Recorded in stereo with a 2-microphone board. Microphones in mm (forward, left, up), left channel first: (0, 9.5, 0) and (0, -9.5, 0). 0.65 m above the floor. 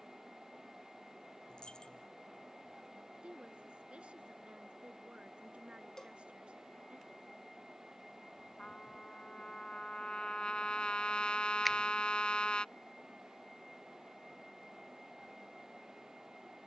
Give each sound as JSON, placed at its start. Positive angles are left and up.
{"t": 1.5, "sound": "a dropped coin", "side_deg": 50}
{"t": 3.2, "sound": "a woman speaking", "side_deg": -75}
{"t": 6.0, "sound": "a cowbell", "side_deg": 35}
{"t": 8.6, "sound": "a trumpet", "side_deg": 50}
{"t": 11.7, "sound": "a finger snap", "side_deg": 5}